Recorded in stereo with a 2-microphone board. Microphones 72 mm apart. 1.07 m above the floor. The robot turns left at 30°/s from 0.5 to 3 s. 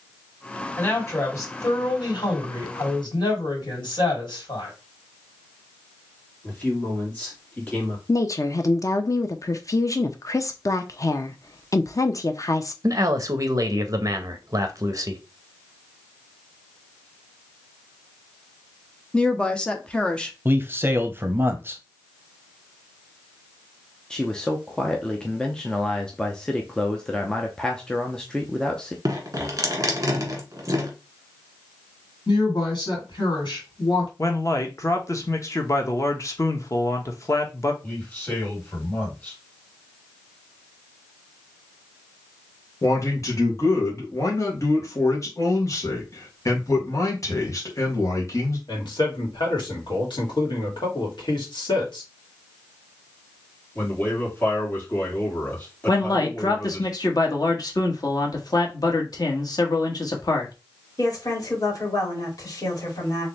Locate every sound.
0.8 s a man speaking: 155° left, 2.5 m; by 4.7 s 85° left, 2.5 m
6.4 s a man speaking: 20° left (ahead or behind), 2.5 m
8.1 s a woman speaking: 45° left (ahead or behind), 0.8 m
12.8 s a man speaking: 45° right (ahead or behind), 0.9 m
19.1 s a woman speaking: 15° left (ahead or behind), 0.7 m
20.4 s a man speaking: 30° right (ahead or behind), 0.8 m
24.1 s a man speaking: 10° left (ahead or behind), 0.7 m
29.1 s dripping: 45° right (ahead or behind), 1.5 m
32.3 s a woman speaking: 80° left, 3 m
34.2 s a man speaking: 40° left (ahead or behind), 1.1 m
37.8 s a man speaking: 20° left (ahead or behind), 3 m
42.8 s a man speaking: 45° left (ahead or behind), 1.8 m
48.7 s a man speaking: 80° left, 2.5 m
53.8 s a man speaking: 20° left (ahead or behind), 2.5 m
55.9 s a man speaking: 55° left (ahead or behind), 1.4 m
61.0 s a woman speaking: 55° left (ahead or behind), 2.5 m